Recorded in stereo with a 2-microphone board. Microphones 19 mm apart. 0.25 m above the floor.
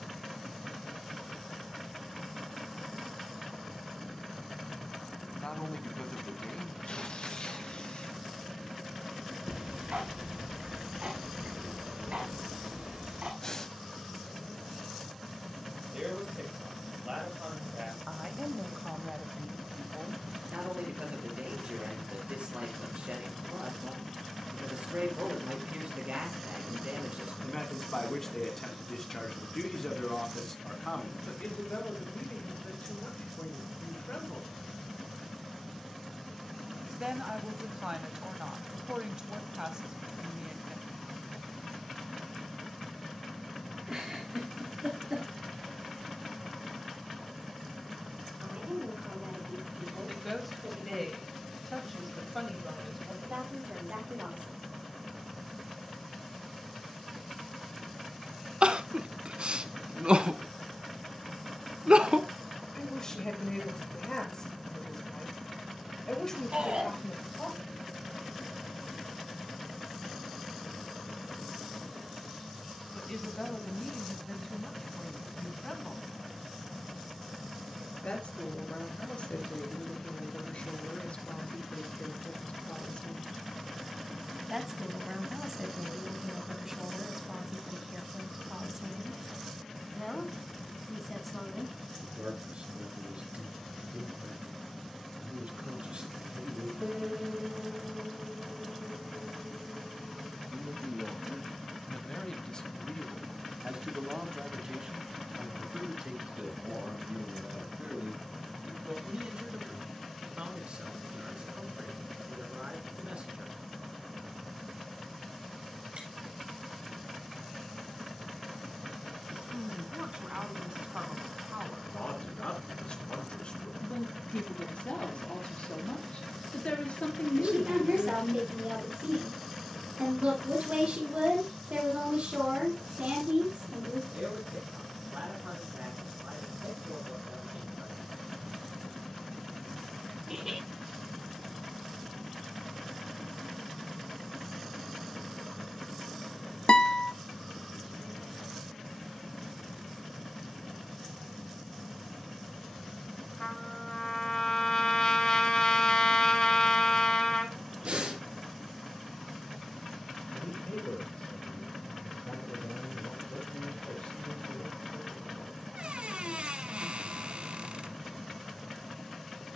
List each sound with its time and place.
5.4 s a man speaking: 40° left (ahead or behind), 1.8 m
6.8 s tearing paper: 65° left (ahead or behind), 4.5 m
9.5 s ticking: 80° right, 5 m
13.4 s breathing: 30° left (ahead or behind), 0.5 m
15.9 s a man speaking: 25° right (ahead or behind), 4.5 m
18.1 s a woman speaking: 20° right (ahead or behind), 1.4 m
20.5 s a man speaking: 75° right (ahead or behind), 5.5 m
27.4 s a man speaking: 15° left (ahead or behind), 2.5 m
31.3 s a woman speaking: 70° left (ahead or behind), 4.5 m
37.0 s a woman speaking: 35° right (ahead or behind), 1.2 m
43.9 s a giggle: 30° right (ahead or behind), 4 m
48.4 s a woman speaking: 60° right (ahead or behind), 5.5 m
50.0 s a woman speaking: centre (ahead or behind), 1.6 m
53.2 s a woman speaking: 75° right (ahead or behind), 6 m
58.6 s crying: 55° right (ahead or behind), 0.7 m
62.8 s a woman speaking: 25° left (ahead or behind), 4 m
66.5 s a shout: 60° right (ahead or behind), 3.5 m
73.0 s a woman speaking: 15° left (ahead or behind), 1.9 m
78.0 s a woman speaking: 70° left (ahead or behind), 4 m
84.5 s a woman speaking: 25° right (ahead or behind), 1.8 m
89.9 s a woman speaking: 10° left (ahead or behind), 2.5 m
92.0 s a man speaking: 70° right (ahead or behind), 4 m
96.8 s a piano: 20° right (ahead or behind), 2.5 m
100.5 s a man speaking: 15° right (ahead or behind), 3.5 m
101.9 s a man speaking: 35° left (ahead or behind), 1.3 m
103.6 s a man speaking: 40° right (ahead or behind), 2.5 m
106.3 s a man speaking: 75° right (ahead or behind), 9.5 m
109.0 s a man speaking: 60° right (ahead or behind), 3.5 m
116.0 s chewing: 75° right (ahead or behind), 8 m
119.3 s a woman speaking: 60° right (ahead or behind), 1.9 m
121.9 s a man speaking: 55° left (ahead or behind), 3.5 m
123.8 s a woman speaking: 75° left (ahead or behind), 4 m
127.4 s a woman speaking: 80° right, 9 m
134.1 s a man speaking: 80° right, 8.5 m
140.3 s laughter: 15° right (ahead or behind), 4 m
146.7 s a guitar: 50° left (ahead or behind), 0.8 m
153.4 s a trumpet: 45° left (ahead or behind), 2.5 m
157.8 s breathing: 70° right (ahead or behind), 4.5 m
160.3 s a man speaking: 75° left (ahead or behind), 7.5 m
165.7 s a squeak: 60° right (ahead or behind), 0.8 m